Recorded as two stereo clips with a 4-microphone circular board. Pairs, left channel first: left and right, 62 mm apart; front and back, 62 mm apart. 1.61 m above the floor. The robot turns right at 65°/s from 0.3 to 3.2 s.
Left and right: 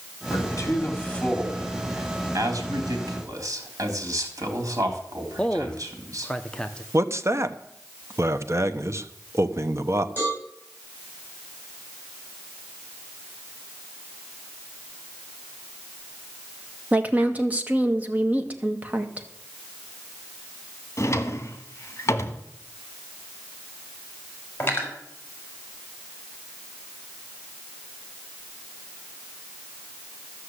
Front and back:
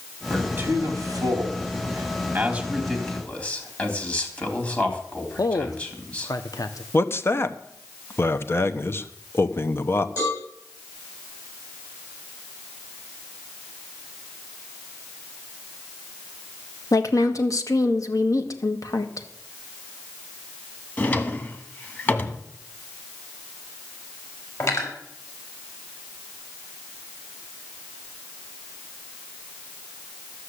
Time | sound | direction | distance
0.3 | a man speaking | 110° left | 3.5 m
5.4 | a man speaking | 15° left | 0.8 m
6.9 | a man speaking | 50° right | 1.0 m
10.2 | a cowbell | 30° left | 10 m
16.9 | a woman speaking | 25° right | 1.8 m
21.0 | a drawer | 60° left | 1.6 m
24.6 | cutlery clinking | 35° left | 4.5 m